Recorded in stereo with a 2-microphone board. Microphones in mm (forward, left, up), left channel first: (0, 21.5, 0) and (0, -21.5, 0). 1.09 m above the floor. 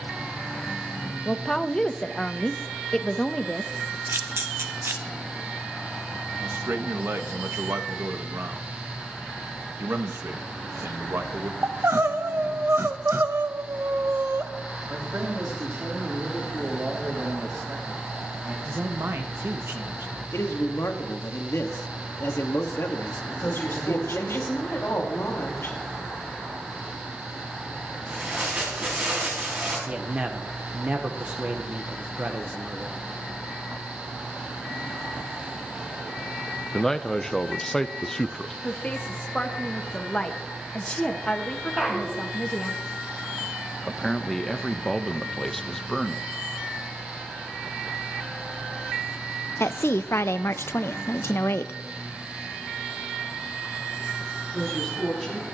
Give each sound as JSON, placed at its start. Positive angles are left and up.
{"t": 1.2, "sound": "a woman speaking", "side_deg": 15, "distance_m": 0.9}
{"t": 4.1, "sound": "a camera shutter", "side_deg": -70, "distance_m": 1.2}
{"t": 6.4, "sound": "a man speaking", "side_deg": -65, "distance_m": 1.3}
{"t": 11.6, "sound": "crying", "side_deg": -70, "distance_m": 0.9}
{"t": 14.9, "sound": "a man speaking", "side_deg": -45, "distance_m": 3.0}
{"t": 18.6, "sound": "a man speaking", "side_deg": -65, "distance_m": 1.4}
{"t": 20.3, "sound": "a man speaking", "side_deg": 85, "distance_m": 1.6}
{"t": 23.4, "sound": "a woman speaking", "side_deg": 75, "distance_m": 5.5}
{"t": 28.1, "sound": "tearing paper", "side_deg": -35, "distance_m": 7.5}
{"t": 29.9, "sound": "a man speaking", "side_deg": -35, "distance_m": 0.8}
{"t": 36.7, "sound": "a man speaking", "side_deg": 10, "distance_m": 0.5}
{"t": 38.6, "sound": "a woman speaking", "side_deg": 25, "distance_m": 1.4}
{"t": 41.8, "sound": "a clunk", "side_deg": -15, "distance_m": 3.5}
{"t": 43.8, "sound": "a man speaking", "side_deg": 5, "distance_m": 0.9}
{"t": 49.6, "sound": "a woman speaking", "side_deg": 75, "distance_m": 0.6}
{"t": 54.5, "sound": "a woman speaking", "side_deg": 10, "distance_m": 7.0}